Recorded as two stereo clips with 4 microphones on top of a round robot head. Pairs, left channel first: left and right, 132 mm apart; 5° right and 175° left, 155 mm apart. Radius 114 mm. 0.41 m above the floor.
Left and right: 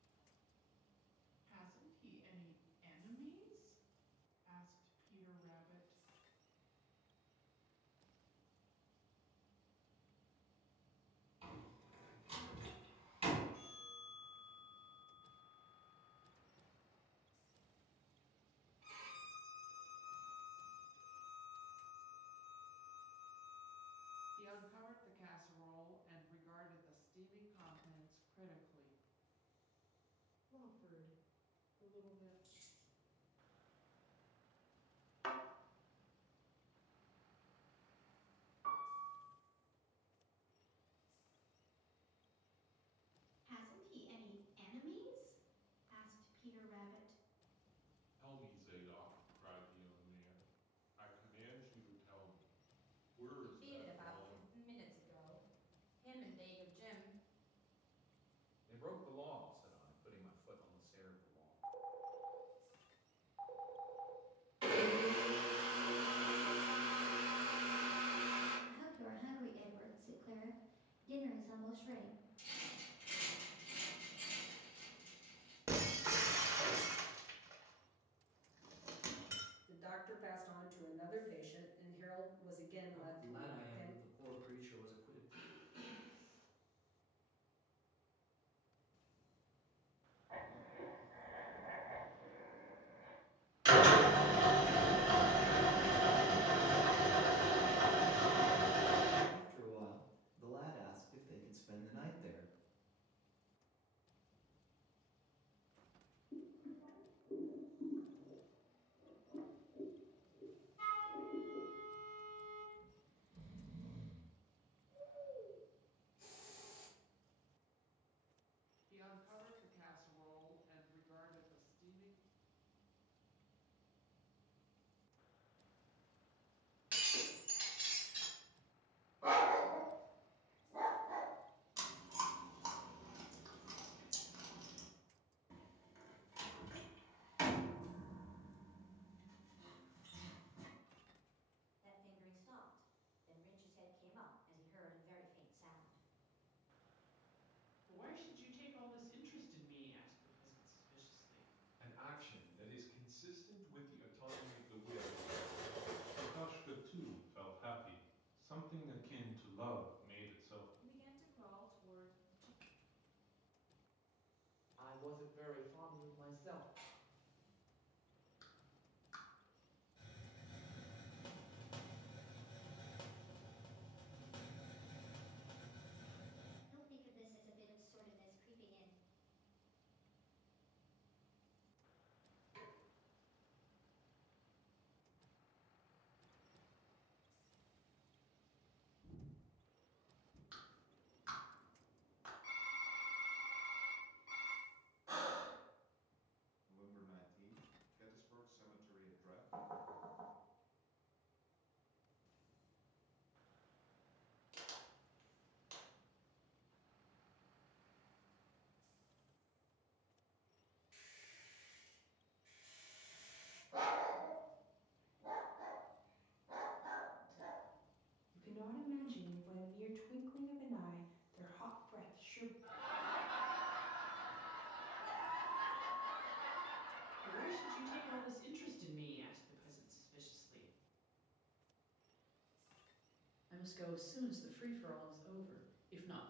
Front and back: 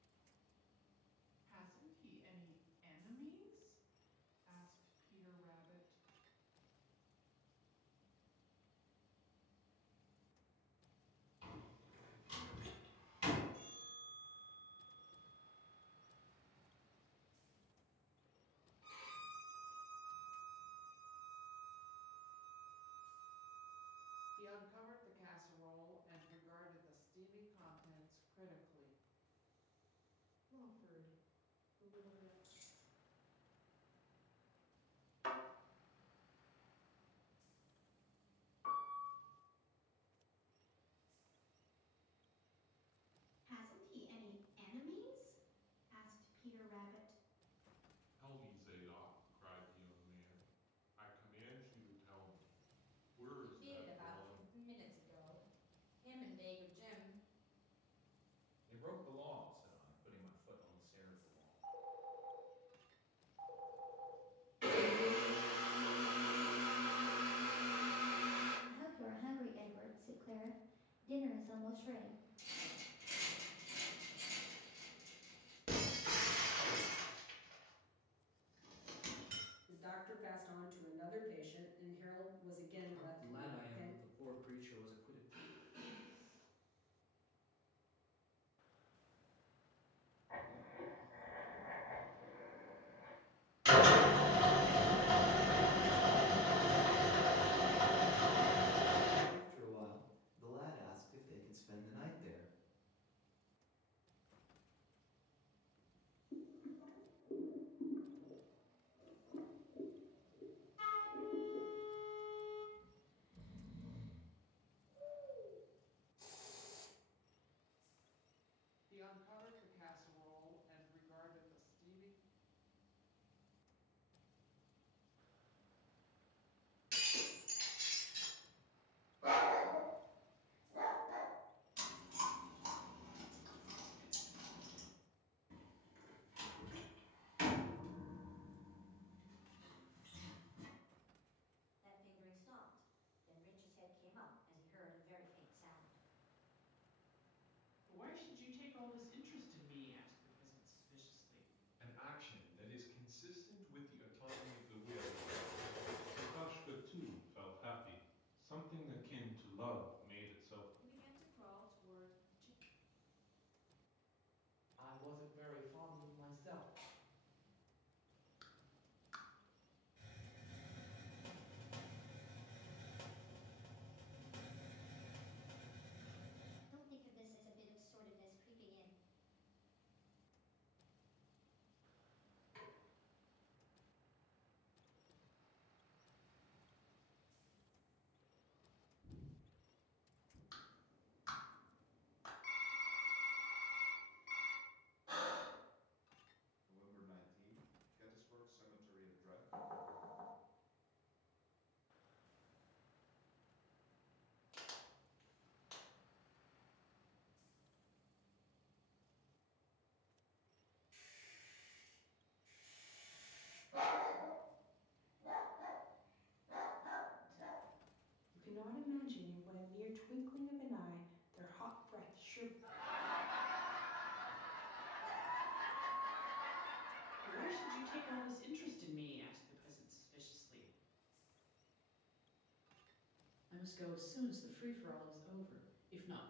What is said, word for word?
"Hasn't he any enemies?" asked Peter Rabbit. He uncovered the casserole and regarded the steamy contents critically. "Offered a little bit." "Hasn't he any enemies?" asked Peter Rabbit. "Tell me, Zadok," cried the young man. "I command you to tell me. Where is that about fallen... minutes ago. Him and Baker Jim." "They broke the law," said I, putting my foot on the stair of the wall. "I hope you are hungry, Edward," said Clara. "Dinner is almost ready." The doctor passed on to another patient, and Harold was again How left glad I am pen- that the poor creature was acquitted. After a while, the lad asked if they could spend the night there. He uncovered the casserole and regarded the steamy... That fingering stopped. Then Rich's head came up, and he heard a very faint sound. "Why should you take all this interest in me?" asked the peasant suspiciously. "An action that is consistent with the autonomy of the will." Lukashka, too, felt happy. Something akin to love made itself... He began to crawl toward the chicken. "I wasn't very fond of myself." "Don't think of this as a bit of sordidness creeping in. November nineteenth, Gettysburg Cemetery address. You cannot imagine in what a mere twinkling of an eye their hot breath sure... "Why should you take all this interest in me?" asked the peasant suspiciously. "I must go as soon as the free-for-all is over, if not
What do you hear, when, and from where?
1.5 s a woman speaking: 105° right, 1.4 m
11.4 s a door slam: 130° right, 1.6 m
13.5 s a bell: 160° right, 1.4 m
18.8 s a violin: 120° right, 0.7 m
24.4 s a woman speaking: 155° right, 0.9 m
30.5 s a woman speaking: 125° left, 0.8 m
32.4 s keys jangling: 10° right, 1.0 m
35.2 s a thud: 175° left, 0.9 m
38.6 s a piano: 60° right, 0.5 m
43.5 s a woman speaking: 130° right, 1.8 m
48.2 s a man speaking: 75° left, 1.3 m
53.4 s a woman speaking: 160° left, 1.1 m
58.7 s a man speaking: 165° right, 1.3 m
61.6 s a phone ringing: 155° right, 0.5 m
64.6 s a blender: 140° right, 1.2 m
68.7 s a woman speaking: 70° right, 1.0 m
72.4 s a rattle: 145° left, 1.1 m
75.7 s breaking glass: 160° right, 0.6 m
79.7 s a woman speaking: 145° right, 1.3 m
82.9 s a man speaking: 45° right, 1.0 m
85.3 s throat clearing: 105° right, 1.7 m
90.3 s writing: 70° right, 1.0 m
93.7 s a drill: 130° right, 1.8 m
99.3 s a man speaking: 130° right, 1.3 m
106.3 s boiling: 30° left, 0.6 m
110.8 s a flute: 50° left, 0.5 m
112.8 s snoring: 120° right, 0.8 m
116.2 s a hiss: 60° left, 0.6 m
118.9 s a woman speaking: 30° right, 0.8 m
126.9 s breaking glass: 165° right, 1.3 m
129.2 s a dog barking: 165° right, 0.9 m
131.8 s chewing: 150° right, 1.0 m
135.5 s a door slam: 155° right, 0.9 m
141.8 s a woman speaking: 50° right, 1.4 m
147.9 s a woman speaking: 50° left, 1.3 m
151.8 s a man speaking: 50° right, 1.4 m
154.3 s cutlery clinking: 45° right, 1.2 m
156.2 s a man speaking: 135° right, 1.1 m
160.8 s a woman speaking: 90° right, 0.9 m
162.6 s a finger snap: 165° right, 0.9 m
164.8 s a woman speaking: 160° right, 1.4 m
166.8 s tearing paper: 55° right, 0.5 m
168.4 s a clap: 85° left, 0.5 m
170.0 s a hiss: 145° left, 0.7 m
176.7 s a woman speaking: 25° left, 0.9 m
182.6 s a snare drum: 90° right, 1.3 m
189.0 s breathing: 140° right, 1.4 m
190.5 s a clap: 25° right, 1.0 m
192.4 s typing on a keyboard: 20° right, 0.7 m
195.1 s breathing: 140° right, 0.6 m
196.7 s a man speaking: 130° right, 1.0 m
199.5 s knocking: 100° right, 0.6 m
204.5 s a crack: 90° right, 0.8 m
210.9 s a squeak: 170° right, 0.9 m
213.7 s a dog barking: 155° right, 0.8 m
218.3 s a woman speaking: 50° left, 0.9 m
222.6 s laughter: 115° right, 1.5 m
227.2 s a woman speaking: 45° right, 1.5 m
233.5 s a woman speaking: 175° right, 1.2 m